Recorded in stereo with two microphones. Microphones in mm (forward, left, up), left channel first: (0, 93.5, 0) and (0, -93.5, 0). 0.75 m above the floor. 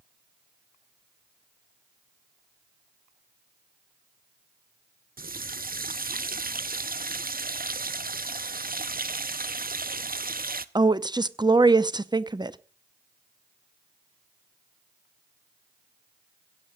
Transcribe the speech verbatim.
Oh, it's just glorious to think of it.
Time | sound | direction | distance
5.2 | a running tap | 50° right (ahead or behind) | 0.6 m
10.8 | a woman speaking | 25° right (ahead or behind) | 0.6 m